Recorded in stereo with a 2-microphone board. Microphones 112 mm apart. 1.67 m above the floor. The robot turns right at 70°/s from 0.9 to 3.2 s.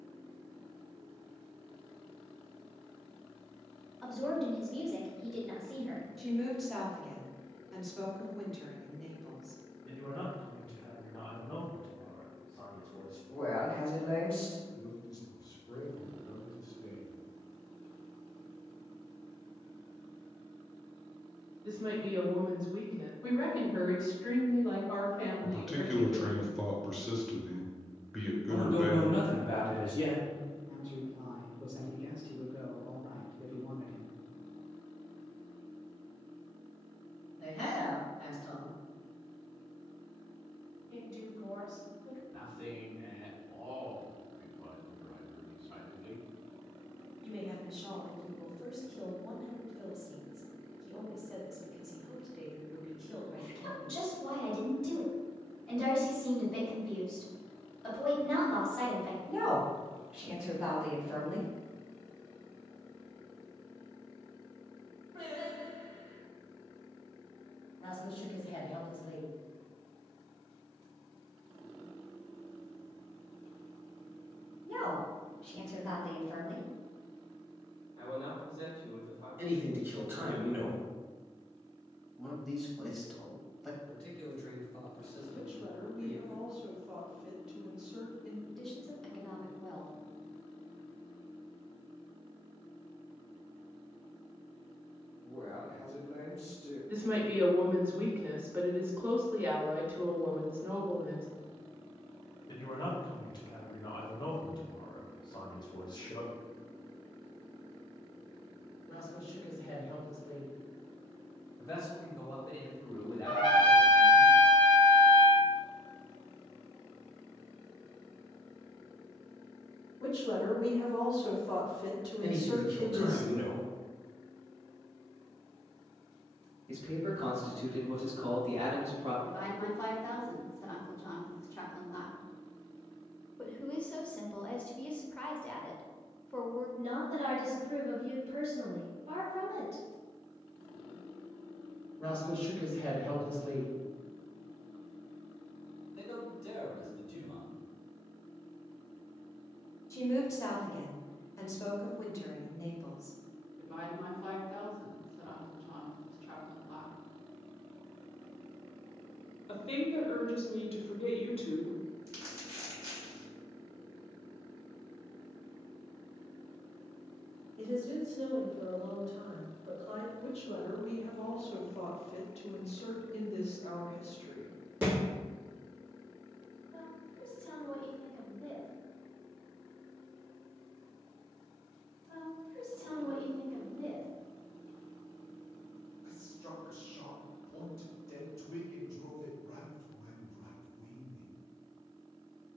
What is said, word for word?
Absorbed in his music, he did not see her. She moved south again and spoke of wintering in Naples. "You are not going to have your night alone tomorrow," Sonia's voice. Well, has it, Legs? Looking to spread or enough to stay? This might be a woman's weakness. We reckon her extremely like our family. A particular train of thought persisted in, be it good well, or bad. Well, don't know nothing about it as yet. Ham's reply was that he guessed he would go all right if he wanted him. They have? Asked Tom. In due course. Nothing at all, replied the driver decidedly. You may have Michal and we will first kill one hundred Philistines. He only said this because he hoped David would be killed by the king. Just why I didn't do it. And Darcy seemed a bit confused. But we had not lost sight of the... No, she answered loudly and firmly. Rasmus shook his head helplessly. No, she answered loudly and firmly. I will now present you with the five... Anything to kill time, you know. One of these, what is it called? Like a particular train of thought persisted. Which letter we have also thought fit to insert in conditions of economic wealth. Well, has it, Legs? Still... This might be a woman's weakness, but it is closely allied to a woman's nobleness. Then you are not going to have your night alone tomorrow, Sonia's voice shook. Rasmus shook his head helplessly. The vessel can go up and in Peru without encountering... Which letter we have also thought fit to Anything insert to kill in time, this... you know. His paper constituted what is called the Adams Pro... Divide my five thousand, said Uncle John with his chuckling laugh. But who is so simple as to be surprised at it? For we're... Not that I disapprove of you personally. Far from it. Rasmus shook his head helplessly. They don't dare risk the Tuma. She moved south again and spoke of wintering in Naples. Divide my five thousand, said Uncle John with his chuckling laugh. A thing that urges me to forget you two. It has been snowing for a long time, but Clyde, which letter we have also thought fit to insert in this our history. Well, first tell me what you think of this. Well, first tell me what you think of this. I struck a sharp, pointed, dead twig and drove it right through my bright green wing.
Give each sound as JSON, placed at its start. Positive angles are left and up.
{"t": 4.0, "sound": "a woman speaking", "side_deg": 0, "distance_m": 0.9}
{"t": 6.2, "sound": "a woman speaking", "side_deg": 0, "distance_m": 0.7}
{"t": 9.8, "sound": "a man speaking", "side_deg": 15, "distance_m": 0.6}
{"t": 13.3, "sound": "a man speaking", "side_deg": 10, "distance_m": 1.4}
{"t": 14.7, "sound": "a man speaking", "side_deg": 35, "distance_m": 0.6}
{"t": 21.6, "sound": "a woman speaking", "side_deg": -40, "distance_m": 0.7}
{"t": 23.2, "sound": "a woman speaking", "side_deg": 35, "distance_m": 1.3}
{"t": 25.4, "sound": "a man speaking", "side_deg": 0, "distance_m": 0.6}
{"t": 28.5, "sound": "a man speaking", "side_deg": 45, "distance_m": 1.0}
{"t": 30.7, "sound": "a man speaking", "side_deg": -15, "distance_m": 0.8}
{"t": 37.4, "sound": "a man speaking", "side_deg": 0, "distance_m": 1.9}
{"t": 40.9, "sound": "a woman speaking", "side_deg": 30, "distance_m": 1.3}
{"t": 42.3, "sound": "a man speaking", "side_deg": 20, "distance_m": 1.4}
{"t": 47.2, "sound": "a woman speaking", "side_deg": 0, "distance_m": 0.9}
{"t": 53.4, "sound": "a woman speaking", "side_deg": 5, "distance_m": 1.8}
{"t": 59.3, "sound": "a woman speaking", "side_deg": -5, "distance_m": 1.6}
{"t": 65.2, "sound": "singing", "side_deg": -40, "distance_m": 0.9}
{"t": 67.8, "sound": "a woman speaking", "side_deg": 50, "distance_m": 0.7}
{"t": 74.7, "sound": "a woman speaking", "side_deg": 5, "distance_m": 1.3}
{"t": 78.0, "sound": "a man speaking", "side_deg": 45, "distance_m": 1.2}
{"t": 79.4, "sound": "a man speaking", "side_deg": -20, "distance_m": 0.9}
{"t": 82.2, "sound": "a man speaking", "side_deg": 0, "distance_m": 0.8}
{"t": 83.8, "sound": "a man speaking", "side_deg": 5, "distance_m": 1.8}
{"t": 85.3, "sound": "a woman speaking", "side_deg": -5, "distance_m": 0.8}
{"t": 88.5, "sound": "a woman speaking", "side_deg": 5, "distance_m": 0.7}
{"t": 95.2, "sound": "a man speaking", "side_deg": 10, "distance_m": 0.9}
{"t": 96.9, "sound": "a woman speaking", "side_deg": -20, "distance_m": 0.6}
{"t": 102.5, "sound": "a man speaking", "side_deg": 40, "distance_m": 0.7}
{"t": 108.9, "sound": "a woman speaking", "side_deg": 35, "distance_m": 1.6}
{"t": 111.6, "sound": "a man speaking", "side_deg": 25, "distance_m": 0.6}
{"t": 113.2, "sound": "a trumpet", "side_deg": 45, "distance_m": 0.7}
{"t": 120.0, "sound": "a woman speaking", "side_deg": 40, "distance_m": 1.3}
{"t": 122.2, "sound": "a man speaking", "side_deg": 20, "distance_m": 1.5}
{"t": 126.7, "sound": "a man speaking", "side_deg": -75, "distance_m": 0.9}
{"t": 129.2, "sound": "a woman speaking", "side_deg": 25, "distance_m": 0.7}
{"t": 133.4, "sound": "a woman speaking", "side_deg": 10, "distance_m": 0.5}
{"t": 136.8, "sound": "a woman speaking", "side_deg": -85, "distance_m": 1.3}
{"t": 142.0, "sound": "a woman speaking", "side_deg": 10, "distance_m": 1.2}
{"t": 145.9, "sound": "a man speaking", "side_deg": 60, "distance_m": 1.4}
{"t": 149.9, "sound": "a woman speaking", "side_deg": 25, "distance_m": 0.6}
{"t": 153.6, "sound": "a woman speaking", "side_deg": 0, "distance_m": 1.9}
{"t": 159.5, "sound": "a woman speaking", "side_deg": 60, "distance_m": 0.5}
{"t": 162.1, "sound": "crumpling", "side_deg": -30, "distance_m": 0.9}
{"t": 167.6, "sound": "a woman speaking", "side_deg": -80, "distance_m": 0.9}
{"t": 170.2, "sound": "a woman speaking", "side_deg": 65, "distance_m": 0.8}
{"t": 174.8, "sound": "a thud", "side_deg": -15, "distance_m": 1.2}
{"t": 176.7, "sound": "a woman speaking", "side_deg": 10, "distance_m": 1.3}
{"t": 182.1, "sound": "a woman speaking", "side_deg": -15, "distance_m": 1.1}
{"t": 186.0, "sound": "a man speaking", "side_deg": 30, "distance_m": 1.6}